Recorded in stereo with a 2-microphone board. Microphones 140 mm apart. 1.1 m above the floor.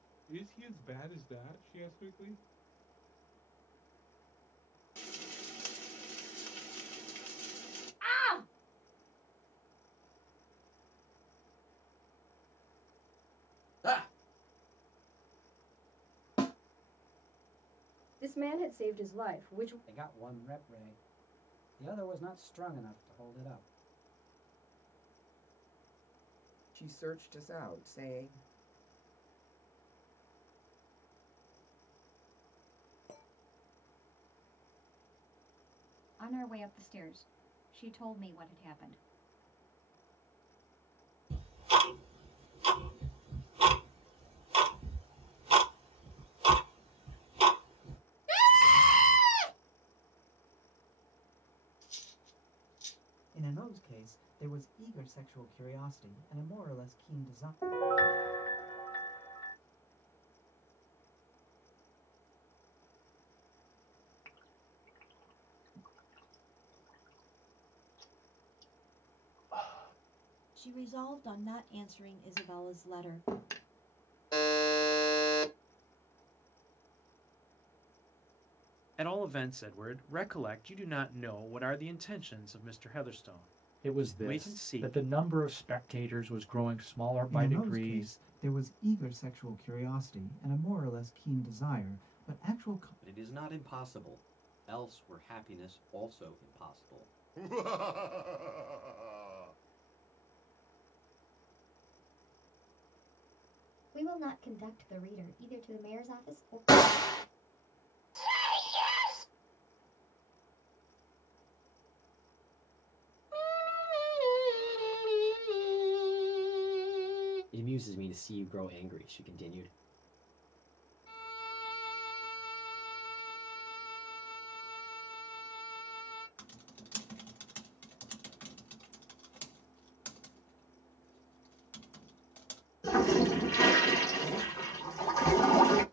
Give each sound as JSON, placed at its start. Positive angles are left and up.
{"t": 0.3, "sound": "a man speaking", "side_deg": -10, "distance_m": 0.9}
{"t": 5.0, "sound": "frying", "side_deg": 15, "distance_m": 1.1}
{"t": 8.0, "sound": "a shout", "side_deg": 10, "distance_m": 0.6}
{"t": 13.8, "sound": "a shout", "side_deg": 25, "distance_m": 0.7}
{"t": 16.4, "sound": "a snare drum", "side_deg": 35, "distance_m": 1.1}
{"t": 18.2, "sound": "a woman speaking", "side_deg": -15, "distance_m": 1.0}
{"t": 19.9, "sound": "a man speaking", "side_deg": -5, "distance_m": 1.1}
{"t": 26.8, "sound": "a woman speaking", "side_deg": 20, "distance_m": 0.7}
{"t": 33.1, "sound": "a clink", "side_deg": 65, "distance_m": 0.6}
{"t": 36.2, "sound": "a woman speaking", "side_deg": 10, "distance_m": 1.2}
{"t": 41.3, "sound": "ticking", "side_deg": -45, "distance_m": 0.8}
{"t": 48.3, "sound": "a scream", "side_deg": 75, "distance_m": 1.1}
{"t": 51.8, "sound": "a dropped coin", "side_deg": 65, "distance_m": 0.9}
{"t": 53.3, "sound": "a man speaking", "side_deg": 30, "distance_m": 1.4}
{"t": 57.6, "sound": "a piano", "side_deg": 30, "distance_m": 1.5}
{"t": 64.2, "sound": "a gasp", "side_deg": 25, "distance_m": 1.4}
{"t": 70.6, "sound": "a woman speaking", "side_deg": 45, "distance_m": 0.8}
{"t": 72.4, "sound": "tapping", "side_deg": 20, "distance_m": 0.6}
{"t": 74.3, "sound": "a buzzer", "side_deg": 30, "distance_m": 1.5}
{"t": 79.0, "sound": "a man speaking", "side_deg": 5, "distance_m": 0.5}
{"t": 83.8, "sound": "a man speaking", "side_deg": -5, "distance_m": 0.6}
{"t": 87.3, "sound": "a man speaking", "side_deg": 25, "distance_m": 1.6}
{"t": 93.0, "sound": "a man speaking", "side_deg": 0, "distance_m": 0.8}
{"t": 97.4, "sound": "laughter", "side_deg": -5, "distance_m": 0.6}
{"t": 103.9, "sound": "a woman speaking", "side_deg": 60, "distance_m": 1.4}
{"t": 106.7, "sound": "a gunshot", "side_deg": 30, "distance_m": 0.6}
{"t": 108.2, "sound": "a scream", "side_deg": -5, "distance_m": 0.8}
{"t": 113.3, "sound": "singing", "side_deg": 20, "distance_m": 1.7}
{"t": 117.5, "sound": "a man speaking", "side_deg": 50, "distance_m": 0.6}
{"t": 121.1, "sound": "a violin", "side_deg": 35, "distance_m": 0.5}
{"t": 126.4, "sound": "typing on a keyboard", "side_deg": 15, "distance_m": 0.9}
{"t": 132.8, "sound": "a toilet flushing", "side_deg": 25, "distance_m": 0.8}